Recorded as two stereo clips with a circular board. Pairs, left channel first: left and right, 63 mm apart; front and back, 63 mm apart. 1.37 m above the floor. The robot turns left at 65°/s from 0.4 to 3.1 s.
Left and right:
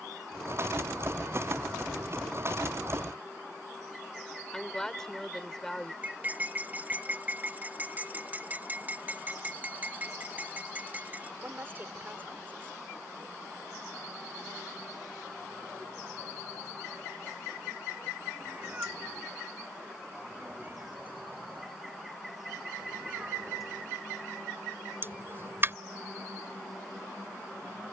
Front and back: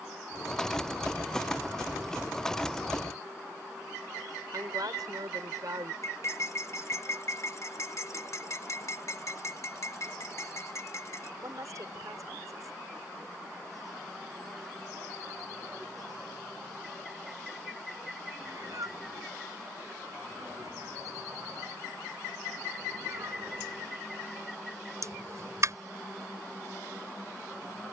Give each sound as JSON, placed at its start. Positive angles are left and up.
{"t": 4.5, "sound": "a woman speaking", "azimuth_deg": 170}
{"t": 6.0, "sound": "cutlery clinking", "azimuth_deg": -30}
{"t": 11.4, "sound": "a woman speaking", "azimuth_deg": -150}
{"t": 18.4, "sound": "a cat meowing", "azimuth_deg": -155}
{"t": 25.0, "sound": "a pop", "azimuth_deg": -145}